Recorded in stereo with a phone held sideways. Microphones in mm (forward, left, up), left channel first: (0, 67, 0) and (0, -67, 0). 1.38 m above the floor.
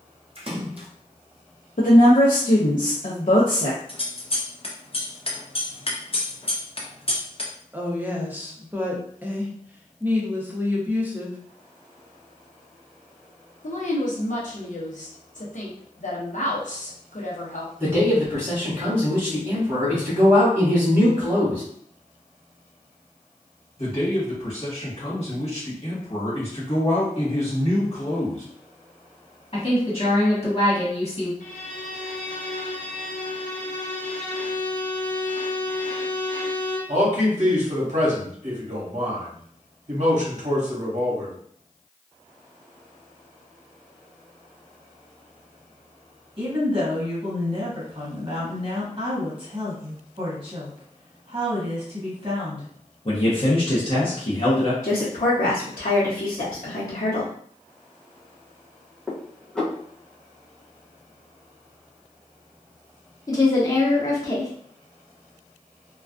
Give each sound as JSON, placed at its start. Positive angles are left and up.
{"t": 0.3, "sound": "a splash", "side_deg": -45, "distance_m": 0.5}
{"t": 1.8, "sound": "a woman speaking", "side_deg": 65, "distance_m": 0.5}
{"t": 3.9, "sound": "scissors", "side_deg": 40, "distance_m": 0.5}
{"t": 7.7, "sound": "a woman speaking", "side_deg": -15, "distance_m": 0.6}
{"t": 13.6, "sound": "a woman speaking", "side_deg": 60, "distance_m": 0.8}
{"t": 17.8, "sound": "a man speaking", "side_deg": -25, "distance_m": 0.9}
{"t": 23.8, "sound": "a man speaking", "side_deg": 45, "distance_m": 1.4}
{"t": 29.5, "sound": "a woman speaking", "side_deg": 45, "distance_m": 1.5}
{"t": 31.4, "sound": "a violin", "side_deg": 60, "distance_m": 0.9}
{"t": 36.9, "sound": "a man speaking", "side_deg": -55, "distance_m": 0.9}
{"t": 46.4, "sound": "a woman speaking", "side_deg": -40, "distance_m": 1.3}
{"t": 53.0, "sound": "a man speaking", "side_deg": 40, "distance_m": 0.8}
{"t": 54.8, "sound": "a woman speaking", "side_deg": 70, "distance_m": 0.8}
{"t": 59.1, "sound": "dishes clattering", "side_deg": 5, "distance_m": 0.6}
{"t": 63.3, "sound": "a woman speaking", "side_deg": 25, "distance_m": 0.9}